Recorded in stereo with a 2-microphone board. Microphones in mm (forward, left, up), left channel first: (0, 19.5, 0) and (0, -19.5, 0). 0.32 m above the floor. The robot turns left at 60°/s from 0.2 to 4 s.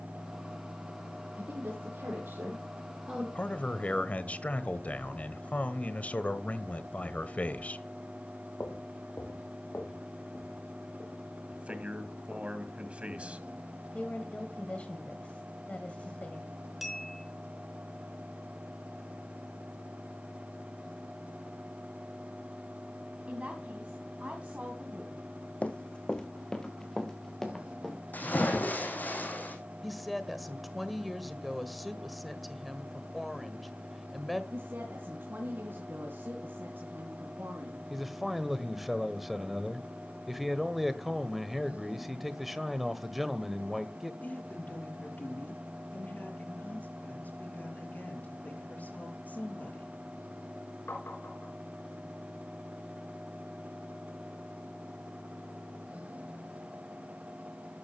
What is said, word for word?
I think that's the carriage, though. Oh. Part of her hair had straggled down and hung in a sort of ringlet by her face. Figure, form, and face. They were in ill condition, that is to say. In that case, I've solved the riddle. He said that some twenty years ago a suit was sent to him from Orange. And met he said that some twenty years ago a suit was sent to him from Orange. He's a fine-looking fellow, said another. If he had only a comb and hair grease, he'd take the shine off the gentleman in white gilt. She had been doing her duty, and had in consequence begun again to think herself somebody.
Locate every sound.
1.4 s a woman speaking: 45° right (ahead or behind), 6 m; by 3.2 s 20° right (ahead or behind), 6 m
3.3 s a man speaking: 120° left, 1.3 m; by 7.8 s 80° left, 1.3 m
8.6 s footsteps: 85° left, 2.5 m; by 12.4 s 65° left (ahead or behind), 5 m
11.5 s a man speaking: 35° right (ahead or behind), 2 m
13.9 s a woman speaking: 35° left (ahead or behind), 1.4 m
16.8 s a bell: 5° right (ahead or behind), 4.5 m
23.3 s a woman speaking: 35° right (ahead or behind), 2.5 m
25.6 s running footsteps: 35° left (ahead or behind), 1.0 m; by 27.9 s 5° left (ahead or behind), 4 m
28.1 s a splash: 50° left (ahead or behind), 4 m
29.8 s a woman speaking: centre (ahead or behind), 1.4 m
34.5 s a woman speaking: 65° right (ahead or behind), 3 m
37.9 s a man speaking: 5° right (ahead or behind), 1.2 m
44.2 s a woman speaking: 45° left (ahead or behind), 5.5 m
50.9 s tapping: 70° left (ahead or behind), 3.5 m